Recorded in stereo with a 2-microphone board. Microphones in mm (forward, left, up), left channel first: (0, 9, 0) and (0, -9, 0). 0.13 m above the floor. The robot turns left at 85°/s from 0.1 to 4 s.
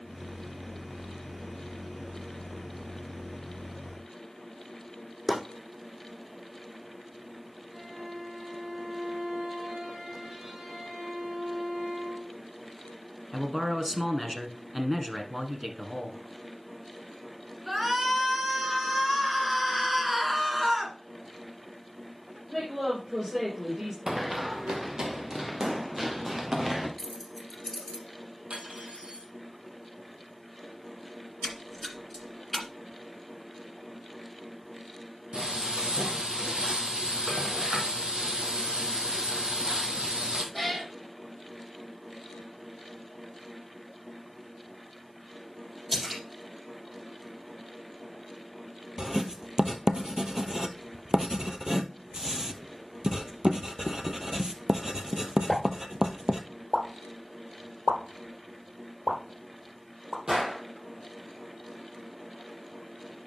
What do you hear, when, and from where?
5.3 s chopping: centre (ahead or behind), 5.5 m
7.7 s a violin: 50° right (ahead or behind), 5.5 m
13.3 s a man speaking: 20° right (ahead or behind), 1.2 m
17.7 s a shout: 20° right (ahead or behind), 1.9 m
22.5 s a woman speaking: 30° right (ahead or behind), 3.5 m
24.1 s running footsteps: 40° right (ahead or behind), 0.8 m
27.0 s keys jangling: centre (ahead or behind), 1.7 m
28.5 s cutlery clinking: 70° right (ahead or behind), 2.5 m
31.4 s a splash: 5° left (ahead or behind), 1.4 m
35.3 s frying: 75° right (ahead or behind), 1.6 m
40.5 s a cat meowing: 5° right (ahead or behind), 3 m
45.9 s a splash: 15° right (ahead or behind), 5 m
49.0 s writing: 40° right (ahead or behind), 0.7 m
55.5 s a pop: 10° left (ahead or behind), 2.5 m
60.3 s a gunshot: 50° right (ahead or behind), 4.5 m